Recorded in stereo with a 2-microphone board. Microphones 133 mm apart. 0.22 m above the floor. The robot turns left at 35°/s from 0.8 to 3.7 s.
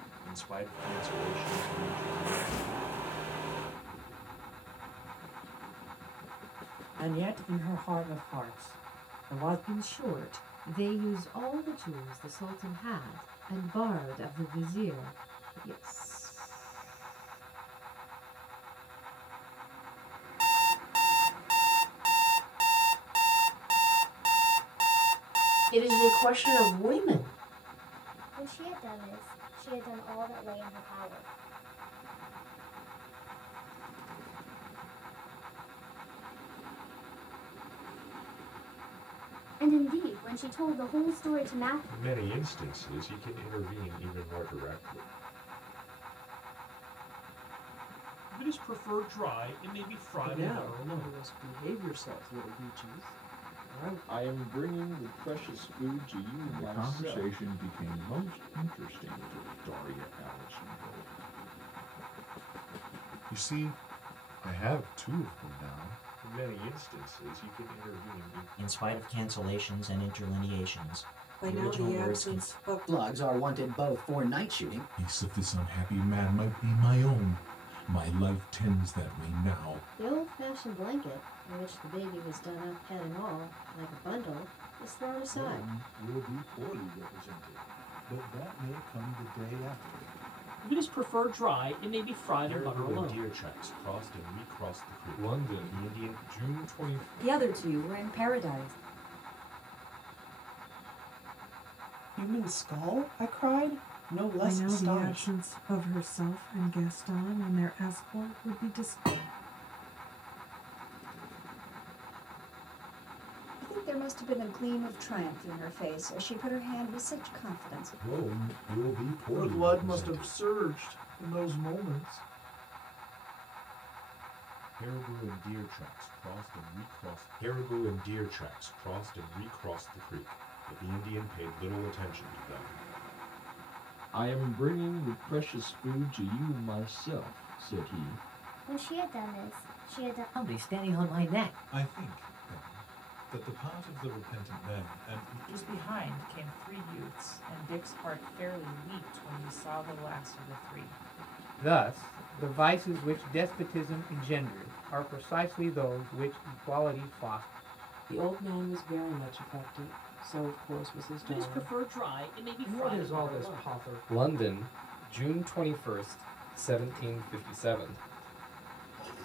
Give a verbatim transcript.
in spite of cancellations and And yet, in her heart of hearts, the Watkins short, they used all the tools the Sultan had and borrowed of the Vizier. Yes. It is a question of women. When she had done this, she had done all that lay in her power. And indeed, when she told the whole story to Matthew, in many instances, he can intervene even more directly. If it is preferred dry, it may be fried in water alone. You must behave yourself, little Goochies. I am bringing the precious food to you the myself. The conversation became most interesting to Daria Allison Gold. You see, I have two of them now. In many instances, you can intervene. In spite of cancellations and interlineations, by the now original the absence of slugs are wanted both for night shooting. The piece of this unhappy man might be my own. My life tends that way now. The old-fashioned blanket, in which the baby was done up head and all, like a bundle, is thrown aside. One will be poorly represented, but that may come the day after. If it is preferred dry, it may be fried in butter alone. Deer tracks crossed and recrossed the creek. London, the Indian, June twenty-fifth. The other two were in paradise. Human skull? I cried. No less I know astonished. The absence of herself and Gaston and their escort would be discovered. I think there must have been a gleam of triumph in her face as she put her hand with such confidence. Rome will be poorly. The blood must have surged in those moments. Caribou and deer tracks crossed and recrossed. Caribou and deer tracks crossed and recrossed the creek, but the Indian paid little attention to them. I am bringing the precious food to you myself, said he. When she had done this, she had done... Somebody standing on my neck. I think, then, that the part of the repentant men and... Just behind came three youths, and Dick's heart fairly leaped when he saw the last of the three. Thus, the vices which despotism engendered are precisely those which equality fosters. The old man was very much affected. So, of course, was his daughter. It is preferred dry. It may be fried. What is all this pother? London, June twenty-first, seventeen fifty-seven.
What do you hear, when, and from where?
0.2 s a man speaking: centre (ahead or behind), 1.0 m; by 2.4 s 15° right (ahead or behind), 1.0 m
2.5 s an explosion: centre (ahead or behind), 0.9 m; by 5.2 s 40° right (ahead or behind), 0.9 m
7.0 s a man speaking: 20° right (ahead or behind), 1.2 m
9.7 s a woman speaking: 15° left (ahead or behind), 1.2 m
15.8 s whispering: 15° right (ahead or behind), 0.9 m
20.4 s an alarm clock: 45° right (ahead or behind), 0.8 m
25.7 s a woman speaking: 40° left (ahead or behind), 2 m
28.4 s a woman speaking: 20° right (ahead or behind), 1.0 m
39.6 s a woman speaking: 20° left (ahead or behind), 1.4 m
41.9 s a man speaking: 50° left (ahead or behind), 1.9 m
48.3 s a man speaking: 45° left (ahead or behind), 2 m
50.2 s a woman speaking: 30° right (ahead or behind), 1.5 m
54.1 s a man speaking: 10° right (ahead or behind), 1.2 m
56.5 s a man speaking: 15° left (ahead or behind), 1.4 m
63.3 s a man speaking: 20° left (ahead or behind), 1.0 m
66.2 s a man speaking: 20° right (ahead or behind), 1.0 m
68.6 s a man speaking: 40° left (ahead or behind), 2 m
71.4 s a woman speaking: 45° left (ahead or behind), 1.6 m
72.9 s a man speaking: 30° right (ahead or behind), 1.3 m
75.0 s a man speaking: 40° right (ahead or behind), 1.8 m
80.0 s a woman speaking: 45° left (ahead or behind), 1.7 m
85.3 s a man speaking: 5° right (ahead or behind), 1.0 m
90.6 s a man speaking: 35° right (ahead or behind), 1.6 m
92.5 s a man speaking: 40° left (ahead or behind), 2 m
95.2 s a man speaking: 20° left (ahead or behind), 1.2 m
97.2 s a woman speaking: 15° right (ahead or behind), 1.4 m
102.2 s a woman speaking: 50° right (ahead or behind), 1.4 m
104.4 s a woman speaking: 15° left (ahead or behind), 1.4 m
109.0 s a thud: 40° right (ahead or behind), 1.0 m
113.6 s a woman speaking: 25° left (ahead or behind), 1.0 m
118.0 s a man speaking: 40° left (ahead or behind), 2 m
119.3 s a woman speaking: 10° left (ahead or behind), 1.3 m
124.8 s a man speaking: 25° right (ahead or behind), 2 m
127.4 s a man speaking: 40° left (ahead or behind), 2 m
134.1 s a man speaking: 10° left (ahead or behind), 1.9 m
138.7 s a woman speaking: 15° left (ahead or behind), 1.4 m
140.3 s a man speaking: 15° right (ahead or behind), 1.0 m
141.7 s a man speaking: 20° left (ahead or behind), 1.3 m
145.5 s a woman speaking: 20° left (ahead or behind), 0.9 m
151.6 s a man speaking: 10° left (ahead or behind), 1.0 m
158.1 s a woman speaking: 30° right (ahead or behind), 1.7 m
161.2 s a man speaking: 40° right (ahead or behind), 1.7 m
162.7 s a man speaking: 40° right (ahead or behind), 1.3 m
164.1 s a man speaking: 15° left (ahead or behind), 1.1 m
167.7 s a toilet flushing: 25° left (ahead or behind), 1.8 m